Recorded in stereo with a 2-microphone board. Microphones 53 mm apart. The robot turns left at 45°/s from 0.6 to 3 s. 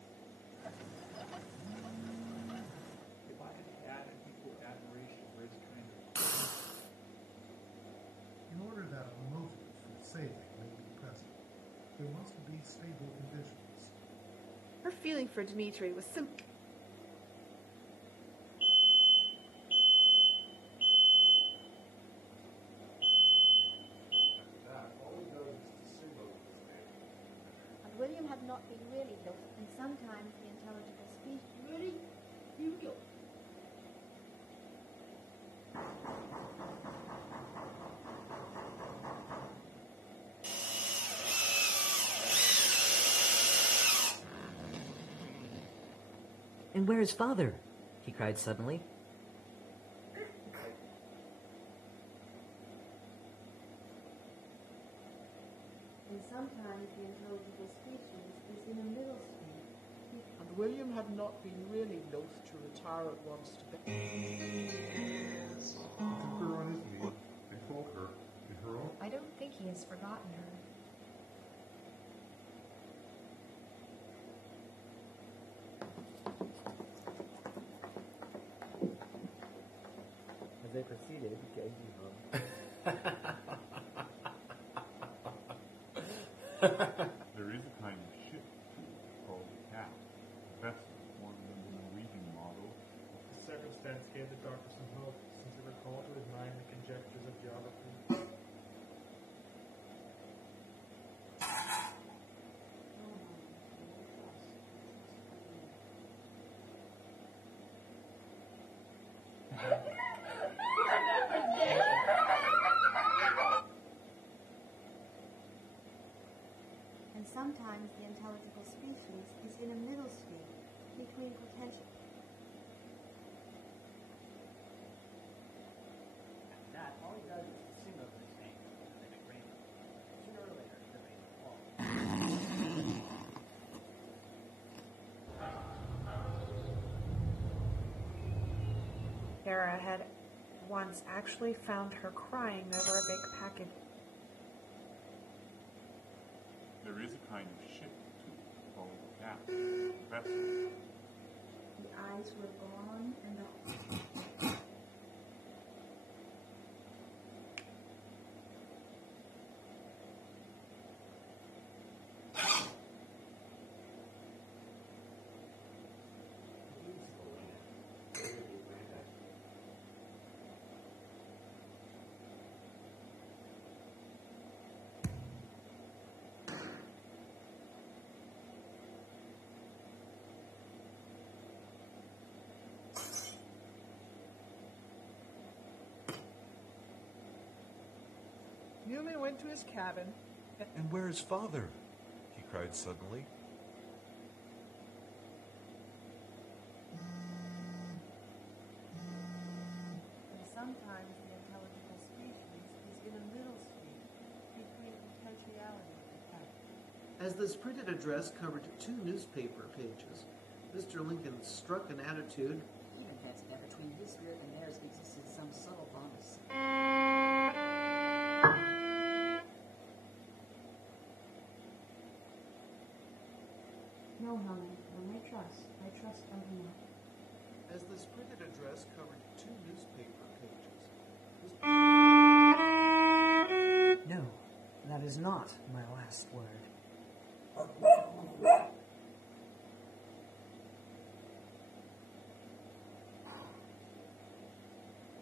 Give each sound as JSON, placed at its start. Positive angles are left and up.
{"t": 1.6, "sound": "a phone buzzing", "azimuth_deg": -45, "distance_m": 9.0}
{"t": 3.3, "sound": "a man speaking", "side_deg": 70, "distance_m": 5.5}
{"t": 6.2, "sound": "a hiss", "side_deg": 55, "distance_m": 3.5}
{"t": 8.5, "sound": "a man speaking", "side_deg": -55, "distance_m": 4.0}
{"t": 14.8, "sound": "a woman speaking", "side_deg": -25, "distance_m": 1.1}
{"t": 16.4, "sound": "a finger snap", "side_deg": -5, "distance_m": 2.5}
{"t": 18.6, "sound": "a fire alarm", "side_deg": -30, "distance_m": 5.5}
{"t": 24.4, "sound": "a man speaking", "side_deg": -75, "distance_m": 9.0}
{"t": 27.8, "sound": "a woman speaking", "side_deg": -15, "distance_m": 1.7}
{"t": 29.6, "sound": "a woman speaking", "side_deg": 15, "distance_m": 1.9}
{"t": 31.5, "sound": "a child speaking", "side_deg": 40, "distance_m": 3.0}
{"t": 35.7, "sound": "knocking", "side_deg": 60, "distance_m": 2.5}
{"t": 40.4, "sound": "a drill", "side_deg": -25, "distance_m": 4.5}
{"t": 44.2, "sound": "a zipper", "side_deg": -25, "distance_m": 1.1}
{"t": 46.7, "sound": "a man speaking", "side_deg": 20, "distance_m": 0.8}
{"t": 50.1, "sound": "a sneeze", "side_deg": -80, "distance_m": 4.0}
{"t": 56.1, "sound": "a woman speaking", "side_deg": 55, "distance_m": 7.5}
{"t": 60.4, "sound": "a woman speaking", "side_deg": -5, "distance_m": 1.8}
{"t": 63.9, "sound": "a guitar", "side_deg": -25, "distance_m": 1.2}
{"t": 66.1, "sound": "a man speaking", "side_deg": -65, "distance_m": 6.0}
{"t": 69.0, "sound": "a woman speaking", "side_deg": -15, "distance_m": 2.5}
{"t": 75.8, "sound": "running footsteps", "side_deg": -30, "distance_m": 0.9}
{"t": 80.6, "sound": "a man speaking", "side_deg": 40, "distance_m": 1.2}
{"t": 82.3, "sound": "laughter", "side_deg": -35, "distance_m": 1.8}
{"t": 87.3, "sound": "a man speaking", "side_deg": 30, "distance_m": 1.7}
{"t": 93.3, "sound": "a man speaking", "side_deg": 40, "distance_m": 6.5}
{"t": 98.1, "sound": "a snare drum", "side_deg": 70, "distance_m": 2.5}
{"t": 101.4, "sound": "dishes clattering", "side_deg": 45, "distance_m": 1.7}
{"t": 102.9, "sound": "a woman speaking", "side_deg": -75, "distance_m": 9.0}
{"t": 109.5, "sound": "a giggle", "side_deg": 25, "distance_m": 0.8}
{"t": 117.1, "sound": "a woman speaking", "side_deg": -55, "distance_m": 3.0}
{"t": 121.9, "sound": "a whoosh", "side_deg": 10, "distance_m": 3.5}
{"t": 126.5, "sound": "a man speaking", "side_deg": 35, "distance_m": 3.0}
{"t": 131.8, "sound": "a zipper", "side_deg": 35, "distance_m": 1.2}
{"t": 135.3, "sound": "a dog barking", "side_deg": 15, "distance_m": 3.5}
{"t": 139.4, "sound": "a woman speaking", "side_deg": 45, "distance_m": 1.7}
{"t": 142.7, "sound": "a bell", "side_deg": -35, "distance_m": 3.0}
{"t": 146.8, "sound": "a man speaking", "side_deg": -5, "distance_m": 2.5}
{"t": 149.5, "sound": "an alarm", "side_deg": 65, "distance_m": 8.0}
{"t": 151.8, "sound": "a woman speaking", "side_deg": -75, "distance_m": 6.0}
{"t": 153.7, "sound": "a zipper", "side_deg": -65, "distance_m": 4.5}
{"t": 157.6, "sound": "a finger snap", "side_deg": -40, "distance_m": 1.1}
{"t": 162.3, "sound": "a zipper", "side_deg": 35, "distance_m": 4.5}
{"t": 166.7, "sound": "a man speaking", "side_deg": -50, "distance_m": 8.5}
{"t": 168.1, "sound": "a clink", "side_deg": 60, "distance_m": 2.5}
{"t": 175.0, "sound": "a thud", "side_deg": 60, "distance_m": 1.5}
{"t": 176.5, "sound": "a gunshot", "side_deg": -75, "distance_m": 2.0}
{"t": 183.0, "sound": "breaking glass", "side_deg": -85, "distance_m": 9.5}
{"t": 186.1, "sound": "breaking glass", "side_deg": -45, "distance_m": 8.0}
{"t": 188.8, "sound": "a woman speaking", "side_deg": 35, "distance_m": 0.9}
{"t": 190.8, "sound": "a man speaking", "side_deg": -10, "distance_m": 1.2}
{"t": 196.9, "sound": "a phone buzzing", "side_deg": 60, "distance_m": 4.5}
{"t": 200.3, "sound": "a woman speaking", "side_deg": 45, "distance_m": 2.0}
{"t": 207.2, "sound": "a man speaking", "side_deg": 10, "distance_m": 3.5}
{"t": 212.8, "sound": "a man speaking", "side_deg": 70, "distance_m": 5.0}
{"t": 216.5, "sound": "a violin", "side_deg": -20, "distance_m": 0.8}
{"t": 218.4, "sound": "a piano", "side_deg": -80, "distance_m": 0.6}
{"t": 224.2, "sound": "a woman speaking", "side_deg": 55, "distance_m": 3.5}
{"t": 227.7, "sound": "a man speaking", "side_deg": 5, "distance_m": 1.7}
{"t": 231.6, "sound": "a violin", "side_deg": -45, "distance_m": 0.8}
{"t": 234.1, "sound": "a man speaking", "side_deg": 55, "distance_m": 2.0}
{"t": 237.6, "sound": "a dog barking", "side_deg": 60, "distance_m": 10.0}
{"t": 243.2, "sound": "whispering", "side_deg": -60, "distance_m": 3.0}